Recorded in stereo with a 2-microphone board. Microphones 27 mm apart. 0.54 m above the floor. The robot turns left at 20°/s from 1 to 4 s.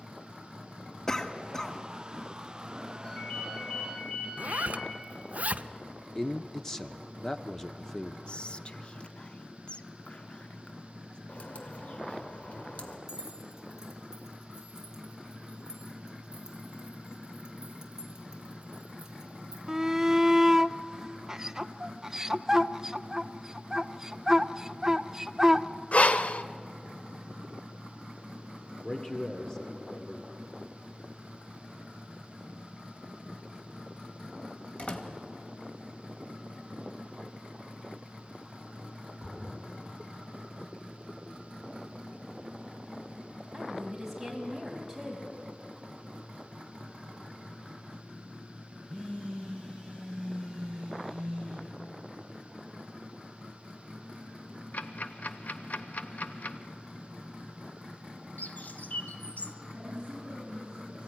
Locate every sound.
1.1 s a cough: 20° left (ahead or behind), 1.3 m
3.0 s a ringtone: 55° left (ahead or behind), 7.5 m; by 5.0 s 70° left (ahead or behind), 7.5 m
4.4 s a zipper: 65° right (ahead or behind), 0.6 m
6.2 s a man speaking: 20° left (ahead or behind), 0.7 m
8.3 s whispering: 40° left (ahead or behind), 0.7 m
11.3 s a bird: 50° left (ahead or behind), 1.8 m
13.1 s keys jangling: 20° right (ahead or behind), 3 m
19.7 s a shout: 15° right (ahead or behind), 0.6 m
25.9 s breathing: 50° left (ahead or behind), 0.7 m
28.8 s a man speaking: 20° left (ahead or behind), 1.9 m
34.8 s a door slam: 50° left (ahead or behind), 2 m
39.2 s a splash: 15° left (ahead or behind), 0.9 m
43.5 s a woman speaking: 10° right (ahead or behind), 4 m
48.9 s a phone buzzing: 15° left (ahead or behind), 7.5 m
54.7 s ticking: 75° left (ahead or behind), 1.0 m
58.4 s a bird: 85° left, 1.2 m
59.7 s a woman speaking: 45° right (ahead or behind), 7.5 m